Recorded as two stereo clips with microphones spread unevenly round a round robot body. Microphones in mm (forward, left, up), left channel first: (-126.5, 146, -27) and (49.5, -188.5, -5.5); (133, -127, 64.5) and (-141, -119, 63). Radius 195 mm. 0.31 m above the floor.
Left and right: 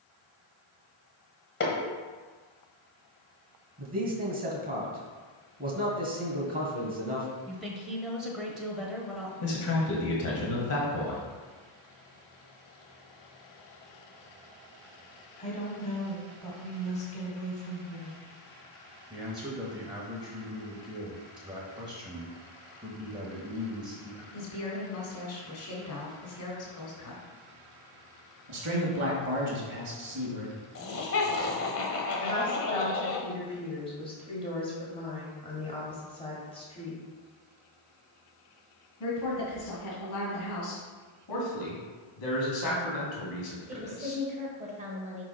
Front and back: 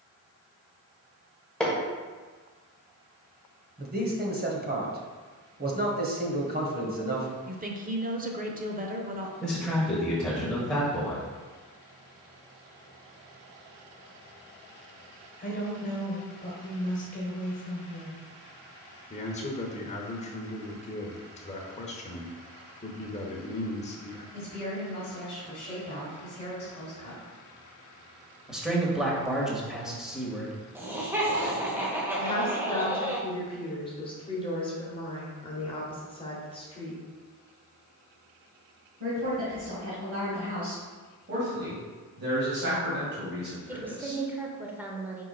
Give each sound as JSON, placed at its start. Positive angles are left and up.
{"t": 1.6, "sound": "hammering", "azimuth_deg": 85, "distance_m": 1.2}
{"t": 3.8, "sound": "a man speaking", "azimuth_deg": -130, "distance_m": 1.7}
{"t": 7.5, "sound": "a woman speaking", "azimuth_deg": -155, "distance_m": 1.0}
{"t": 9.4, "sound": "a man speaking", "azimuth_deg": 85, "distance_m": 1.2}
{"t": 15.4, "sound": "a woman speaking", "azimuth_deg": 55, "distance_m": 1.7}
{"t": 19.1, "sound": "a man speaking", "azimuth_deg": 10, "distance_m": 0.9}
{"t": 24.3, "sound": "a woman speaking", "azimuth_deg": 70, "distance_m": 2.0}
{"t": 28.5, "sound": "a man speaking", "azimuth_deg": -95, "distance_m": 2.0}
{"t": 30.8, "sound": "laughter", "azimuth_deg": 100, "distance_m": 1.1}
{"t": 32.2, "sound": "a woman speaking", "azimuth_deg": 55, "distance_m": 1.6}
{"t": 39.0, "sound": "a woman speaking", "azimuth_deg": 145, "distance_m": 2.5}
{"t": 41.3, "sound": "a man speaking", "azimuth_deg": 130, "distance_m": 2.5}
{"t": 43.7, "sound": "a woman speaking", "azimuth_deg": -110, "distance_m": 1.3}